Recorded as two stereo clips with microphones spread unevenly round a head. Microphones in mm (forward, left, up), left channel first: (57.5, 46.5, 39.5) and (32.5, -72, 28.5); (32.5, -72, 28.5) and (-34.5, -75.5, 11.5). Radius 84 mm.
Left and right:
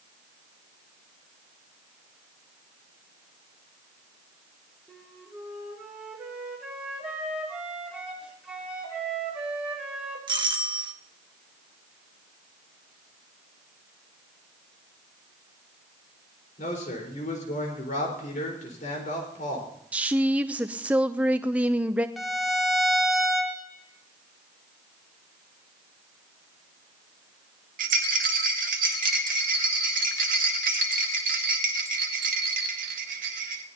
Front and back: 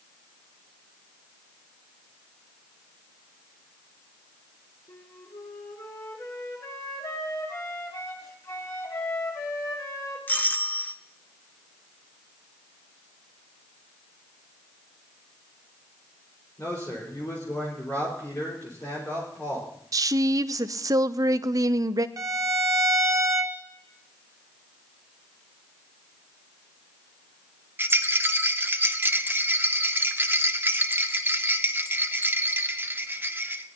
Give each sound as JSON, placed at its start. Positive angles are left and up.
{"t": 4.9, "sound": "a flute", "azimuth_deg": -20, "distance_m": 7.0}
{"t": 10.3, "sound": "a doorbell", "azimuth_deg": -65, "distance_m": 1.5}
{"t": 16.6, "sound": "a man speaking", "azimuth_deg": 75, "distance_m": 5.0}
{"t": 19.9, "sound": "a woman speaking", "azimuth_deg": 180, "distance_m": 0.6}
{"t": 22.2, "sound": "a violin", "azimuth_deg": 160, "distance_m": 0.9}
{"t": 27.8, "sound": "a rattle", "azimuth_deg": -115, "distance_m": 1.5}